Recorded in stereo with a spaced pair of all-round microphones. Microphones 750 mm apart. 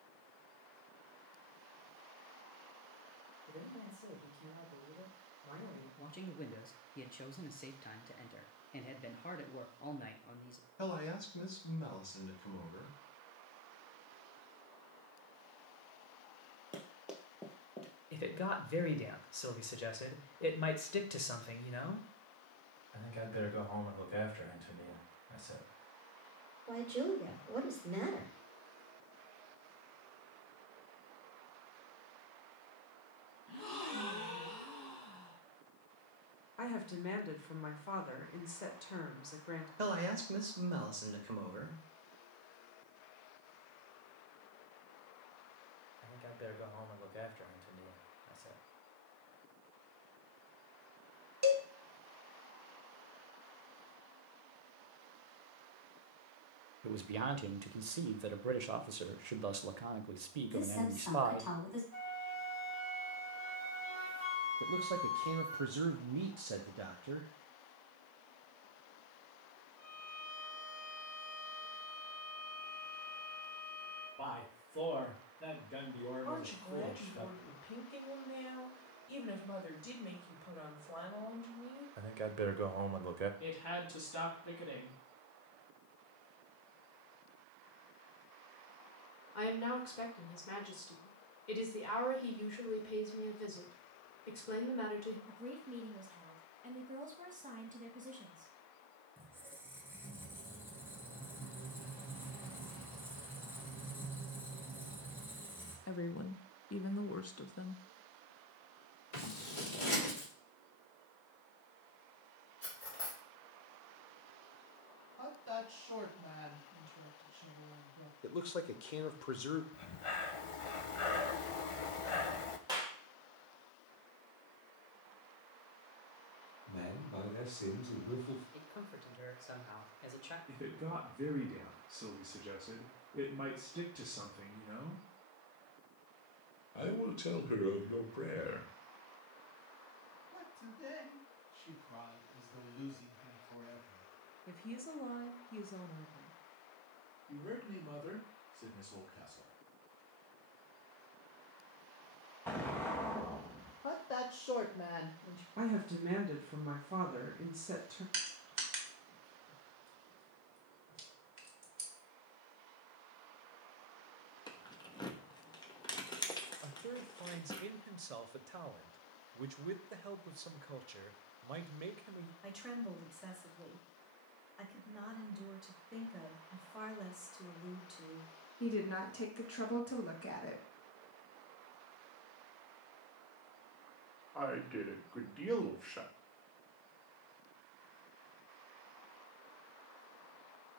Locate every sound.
3.5 s a man speaking: 65° left (ahead or behind), 2.5 m
6.0 s a man speaking: 10° left (ahead or behind), 0.8 m
10.8 s a man speaking: 35° left (ahead or behind), 1.4 m
16.7 s running footsteps: 5° right (ahead or behind), 1.6 m; by 17.9 s 10° left (ahead or behind), 1.9 m
18.1 s a man speaking: 65° left (ahead or behind), 1.1 m
22.9 s a man speaking: 35° left (ahead or behind), 3 m
26.7 s a woman speaking: 80° right, 2 m
33.5 s a gasp: 30° left (ahead or behind), 2 m
36.6 s a woman speaking: 80° left, 1.4 m
39.8 s a man speaking: 70° right (ahead or behind), 1.6 m
46.0 s a man speaking: 60° left (ahead or behind), 1.2 m
51.4 s a cowbell: 25° right (ahead or behind), 1.0 m
56.8 s a man speaking: 60° right (ahead or behind), 0.9 m
60.5 s a woman speaking: 65° left (ahead or behind), 3.5 m
61.9 s a flute: 60° left (ahead or behind), 3.5 m
64.6 s a man speaking: 45° right (ahead or behind), 0.7 m
69.8 s a violin: 60° left (ahead or behind), 3 m
74.2 s a man speaking: 10° left (ahead or behind), 2 m
76.2 s a woman speaking: 50° left (ahead or behind), 1.8 m
82.0 s a man speaking: 60° right (ahead or behind), 0.9 m
83.4 s a woman speaking: 35° left (ahead or behind), 1.8 m
89.3 s a woman speaking: 80° left, 1.9 m
95.3 s a woman speaking: 10° right (ahead or behind), 1.5 m
99.2 s a squeak: 5° right (ahead or behind), 1.6 m
105.9 s a woman speaking: 25° left (ahead or behind), 0.5 m
109.1 s scissors: 60° left (ahead or behind), 3 m
112.6 s cutlery clinking: 55° left (ahead or behind), 3 m
115.2 s a woman speaking: 30° right (ahead or behind), 1.9 m
118.2 s a man speaking: 80° left, 0.9 m
119.7 s breathing: 50° left (ahead or behind), 0.6 m
122.7 s a clap: 5° right (ahead or behind), 2 m
126.7 s a man speaking: 55° left (ahead or behind), 3 m
128.5 s a man speaking: 70° left (ahead or behind), 1.3 m
130.5 s a man speaking: 10° right (ahead or behind), 1.3 m
136.8 s a man speaking: 60° left (ahead or behind), 1.5 m
140.3 s a man speaking: 25° left (ahead or behind), 3 m
144.5 s a woman speaking: 15° left (ahead or behind), 0.9 m
147.3 s a man speaking: 20° left (ahead or behind), 2.5 m
152.5 s an explosion: 5° left (ahead or behind), 1.1 m
153.8 s a woman speaking: 60° left (ahead or behind), 0.9 m
155.6 s a woman speaking: 10° right (ahead or behind), 1.2 m
158.1 s crushing: 75° right (ahead or behind), 1.6 m
164.5 s keys jangling: 5° left (ahead or behind), 0.6 m
166.6 s a man speaking: 55° right (ahead or behind), 0.8 m
172.4 s a woman speaking: centre (ahead or behind), 2 m
178.6 s a woman speaking: 20° left (ahead or behind), 1.5 m
184.3 s a man speaking: centre (ahead or behind), 1.9 m